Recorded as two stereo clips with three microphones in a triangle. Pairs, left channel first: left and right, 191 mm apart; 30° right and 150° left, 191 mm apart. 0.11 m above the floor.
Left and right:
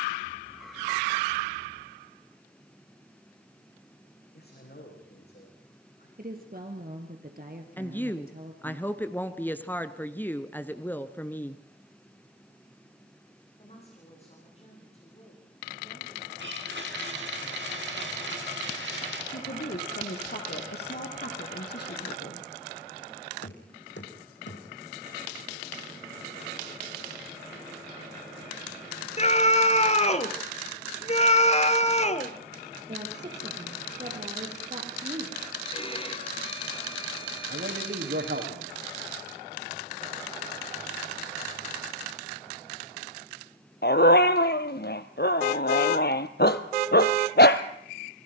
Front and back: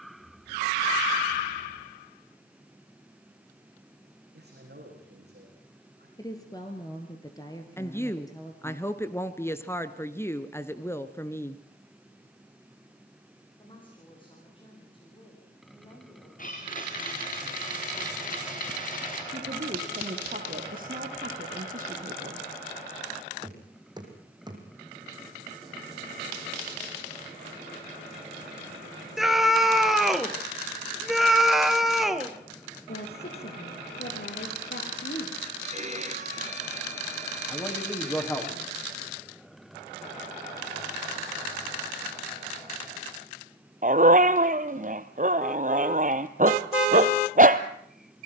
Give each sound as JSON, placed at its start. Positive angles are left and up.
{"t": 4.3, "sound": "a man speaking", "azimuth_deg": 120, "distance_m": 7.0}
{"t": 6.2, "sound": "a woman speaking", "azimuth_deg": -95, "distance_m": 2.0}
{"t": 7.8, "sound": "a woman speaking", "azimuth_deg": 25, "distance_m": 1.2}
{"t": 13.6, "sound": "a woman speaking", "azimuth_deg": 35, "distance_m": 9.0}
{"t": 16.4, "sound": "a blender", "azimuth_deg": -75, "distance_m": 4.5}
{"t": 19.3, "sound": "a woman speaking", "azimuth_deg": 110, "distance_m": 3.0}
{"t": 23.4, "sound": "knocking", "azimuth_deg": 85, "distance_m": 3.5}
{"t": 29.2, "sound": "a scream", "azimuth_deg": 60, "distance_m": 1.4}
{"t": 32.9, "sound": "a woman speaking", "azimuth_deg": -45, "distance_m": 3.5}
{"t": 35.6, "sound": "a violin", "azimuth_deg": 130, "distance_m": 2.0}
{"t": 37.5, "sound": "a man speaking", "azimuth_deg": -105, "distance_m": 6.0}
{"t": 43.8, "sound": "a dog barking", "azimuth_deg": 110, "distance_m": 1.0}